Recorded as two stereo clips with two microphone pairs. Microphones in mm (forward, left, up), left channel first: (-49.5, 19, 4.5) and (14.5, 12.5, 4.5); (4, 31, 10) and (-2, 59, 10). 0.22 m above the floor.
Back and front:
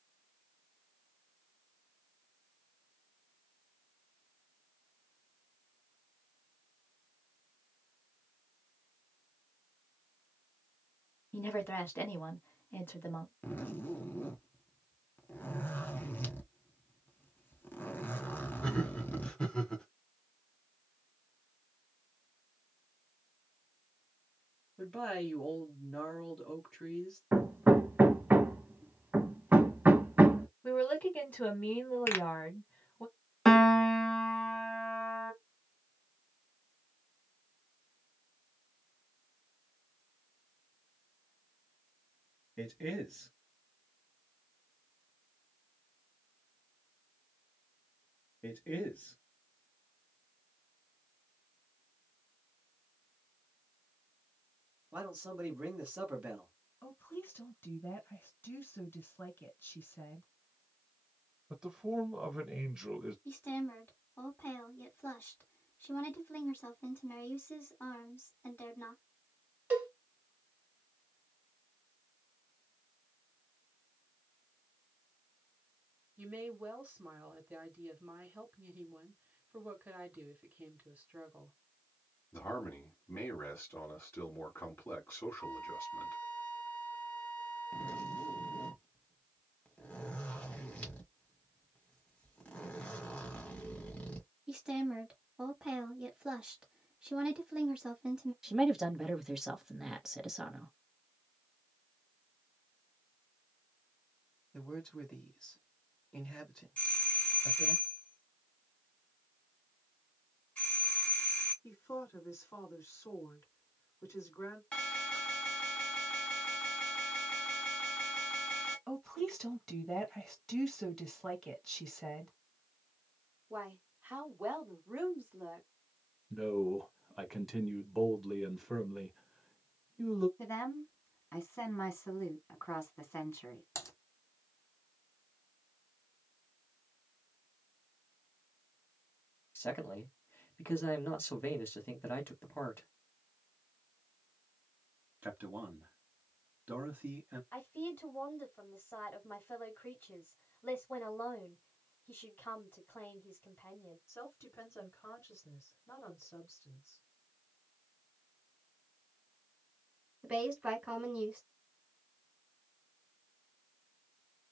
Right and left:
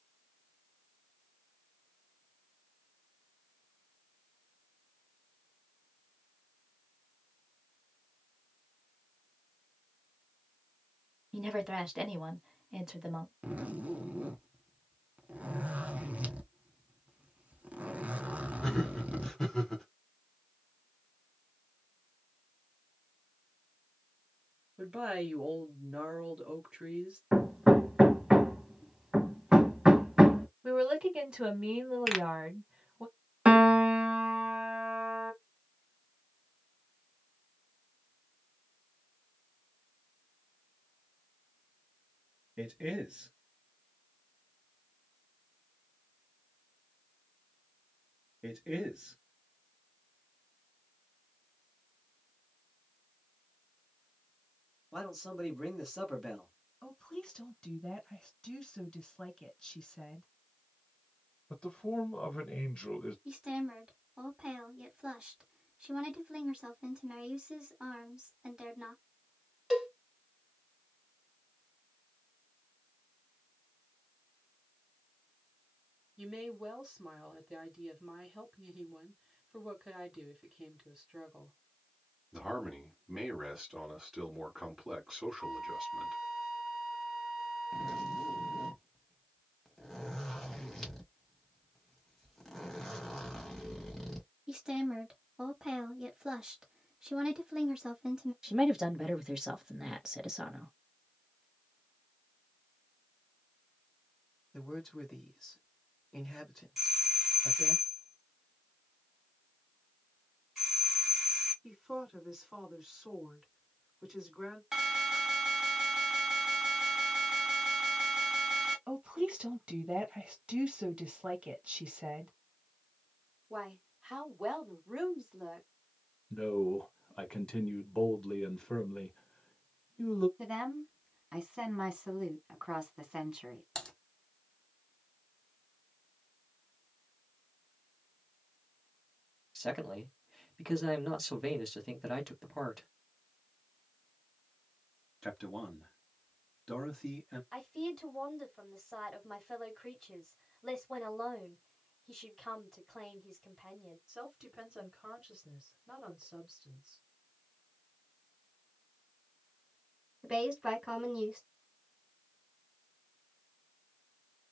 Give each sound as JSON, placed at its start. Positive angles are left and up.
{"t": 11.3, "sound": "a woman speaking", "azimuth_deg": 155, "distance_m": 1.3}
{"t": 13.4, "sound": "a zipper", "azimuth_deg": 120, "distance_m": 0.8}
{"t": 18.6, "sound": "laughter", "azimuth_deg": -135, "distance_m": 1.1}
{"t": 24.8, "sound": "a woman speaking", "azimuth_deg": 95, "distance_m": 1.1}
{"t": 27.3, "sound": "hammering", "azimuth_deg": 45, "distance_m": 0.6}
{"t": 30.6, "sound": "a woman speaking", "azimuth_deg": 120, "distance_m": 1.3}
{"t": 32.1, "sound": "a pop", "azimuth_deg": -170, "distance_m": 0.6}
{"t": 33.5, "sound": "a piano", "azimuth_deg": 95, "distance_m": 0.5}
{"t": 42.6, "sound": "a man speaking", "azimuth_deg": 95, "distance_m": 1.6}
{"t": 48.4, "sound": "a man speaking", "azimuth_deg": 160, "distance_m": 1.1}
{"t": 54.9, "sound": "a man speaking", "azimuth_deg": 10, "distance_m": 1.2}
{"t": 56.8, "sound": "a woman speaking", "azimuth_deg": -140, "distance_m": 1.8}
{"t": 61.5, "sound": "a man speaking", "azimuth_deg": -75, "distance_m": 1.2}
{"t": 63.2, "sound": "a woman speaking", "azimuth_deg": 160, "distance_m": 1.8}
{"t": 69.7, "sound": "a cowbell", "azimuth_deg": 30, "distance_m": 1.9}
{"t": 76.2, "sound": "a woman speaking", "azimuth_deg": 45, "distance_m": 1.9}
{"t": 82.3, "sound": "a man speaking", "azimuth_deg": -170, "distance_m": 1.7}
{"t": 85.4, "sound": "a flute", "azimuth_deg": 160, "distance_m": 0.8}
{"t": 87.7, "sound": "a zipper", "azimuth_deg": -155, "distance_m": 1.4}
{"t": 94.5, "sound": "a woman speaking", "azimuth_deg": 60, "distance_m": 1.2}
{"t": 98.4, "sound": "a man speaking", "azimuth_deg": 75, "distance_m": 1.0}
{"t": 104.5, "sound": "a man speaking", "azimuth_deg": -135, "distance_m": 1.4}
{"t": 106.8, "sound": "a doorbell", "azimuth_deg": 160, "distance_m": 1.8}
{"t": 111.6, "sound": "a woman speaking", "azimuth_deg": 170, "distance_m": 2.0}
{"t": 114.7, "sound": "an alarm", "azimuth_deg": 140, "distance_m": 1.6}
{"t": 118.9, "sound": "a woman speaking", "azimuth_deg": 95, "distance_m": 1.4}
{"t": 123.5, "sound": "a woman speaking", "azimuth_deg": 50, "distance_m": 1.3}
{"t": 126.3, "sound": "a man speaking", "azimuth_deg": -95, "distance_m": 1.0}
{"t": 130.4, "sound": "a woman speaking", "azimuth_deg": 140, "distance_m": 1.9}
{"t": 133.8, "sound": "typing on a keyboard", "azimuth_deg": -145, "distance_m": 0.8}
{"t": 139.6, "sound": "a man speaking", "azimuth_deg": -175, "distance_m": 1.1}
{"t": 145.2, "sound": "a man speaking", "azimuth_deg": 15, "distance_m": 1.1}
{"t": 147.5, "sound": "a woman speaking", "azimuth_deg": -155, "distance_m": 1.9}
{"t": 154.1, "sound": "a woman speaking", "azimuth_deg": 165, "distance_m": 2.0}
{"t": 160.2, "sound": "a woman speaking", "azimuth_deg": 65, "distance_m": 1.8}